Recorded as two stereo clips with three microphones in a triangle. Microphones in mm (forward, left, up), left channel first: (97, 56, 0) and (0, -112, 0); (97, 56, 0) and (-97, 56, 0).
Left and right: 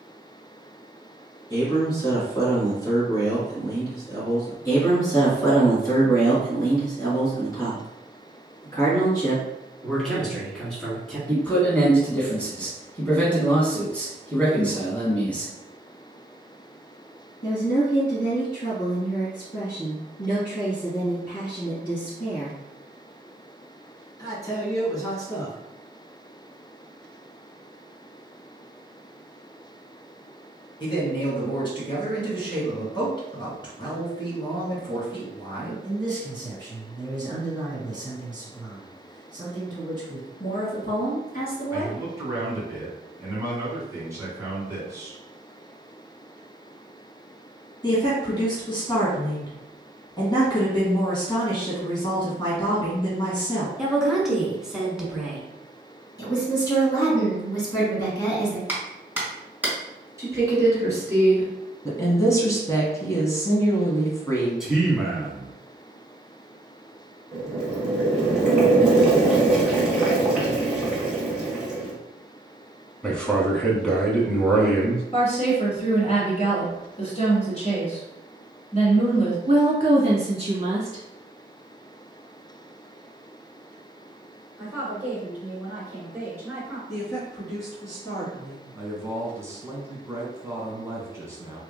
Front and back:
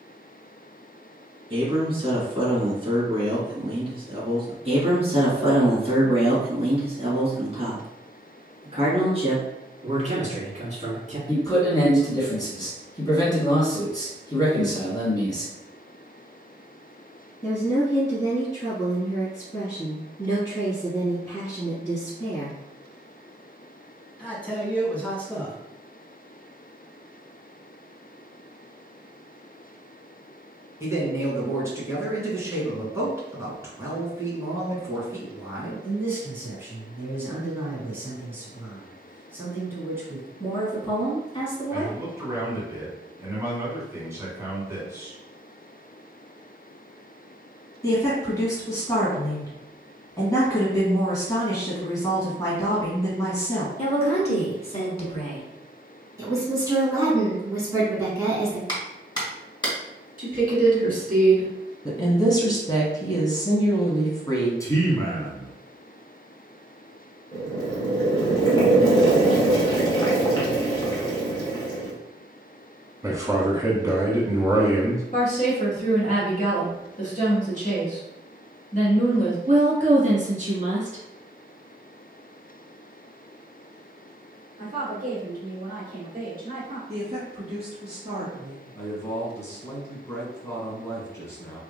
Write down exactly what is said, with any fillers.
Abram set a foot on the third rail and leaned his elbows. Abram set a foot on the third rail and leaned his elbows on top. The cardinal chip. The word chemistry comes from chem. He put an end to differences. He prevented lawsuits. He reconciled enemies. There was no hint of any trouble in her expression, no trace of any passionate despair. I tell you, it was hot stuff. He then nailed the boards together into the shape of a boat about twelve feet long and four feet wide. In this conception, there is undeniably something sublime, something to which we... More of the poem? Asked the boy. I looked around a bit, and among other things, I found this. The effect produced was startling, and none could have been more astonished at the result of my daubing than myself. Cavalcanti, said Debray. It was Mister Aladdin, whispered Rebecca as the... She picketed her steed. But in this respect, he is singularly free. T-Man. My father had died at New Orleans. Barsafer threw an Abbey Gallop, the stones a chase. Then Moonlith. Well, go then, since you must. My father gave them to me when I came of age, and I promised. The effect produced was startling. I evolved a slightly bright thought on life just now.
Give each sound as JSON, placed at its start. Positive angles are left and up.
{"t": 1.5, "sound": "a man speaking", "azimuth_deg": 125, "distance_m": 2.0}
{"t": 4.7, "sound": "a man speaking", "azimuth_deg": 125, "distance_m": 1.9}
{"t": 9.8, "sound": "a man speaking", "azimuth_deg": 145, "distance_m": 1.9}
{"t": 11.3, "sound": "a man speaking", "azimuth_deg": -10, "distance_m": 1.4}
{"t": 17.4, "sound": "a woman speaking", "azimuth_deg": 65, "distance_m": 2.0}
{"t": 24.2, "sound": "a man speaking", "azimuth_deg": 65, "distance_m": 1.3}
{"t": 30.8, "sound": "a man speaking", "azimuth_deg": 110, "distance_m": 1.8}
{"t": 35.8, "sound": "a man speaking", "azimuth_deg": -120, "distance_m": 1.6}
{"t": 40.4, "sound": "a woman speaking", "azimuth_deg": 55, "distance_m": 1.9}
{"t": 41.7, "sound": "a man speaking", "azimuth_deg": -145, "distance_m": 1.5}
{"t": 47.8, "sound": "a woman speaking", "azimuth_deg": 45, "distance_m": 1.5}
{"t": 53.8, "sound": "a woman speaking", "azimuth_deg": -35, "distance_m": 1.3}
{"t": 56.2, "sound": "a woman speaking", "azimuth_deg": 115, "distance_m": 1.8}
{"t": 58.7, "sound": "a clap", "azimuth_deg": -45, "distance_m": 1.5}
{"t": 60.2, "sound": "a woman speaking", "azimuth_deg": 170, "distance_m": 1.8}
{"t": 61.9, "sound": "a woman speaking", "azimuth_deg": 20, "distance_m": 1.1}
{"t": 64.6, "sound": "a man speaking", "azimuth_deg": -35, "distance_m": 1.0}
{"t": 67.3, "sound": "boiling", "azimuth_deg": -35, "distance_m": 1.4}
{"t": 73.0, "sound": "a man speaking", "azimuth_deg": 140, "distance_m": 1.1}
{"t": 75.1, "sound": "a woman speaking", "azimuth_deg": 25, "distance_m": 1.9}
{"t": 79.5, "sound": "a woman speaking", "azimuth_deg": -160, "distance_m": 1.7}
{"t": 84.6, "sound": "a woman speaking", "azimuth_deg": 165, "distance_m": 1.9}
{"t": 86.9, "sound": "a woman speaking", "azimuth_deg": 130, "distance_m": 1.9}
{"t": 88.8, "sound": "a man speaking", "azimuth_deg": -60, "distance_m": 1.3}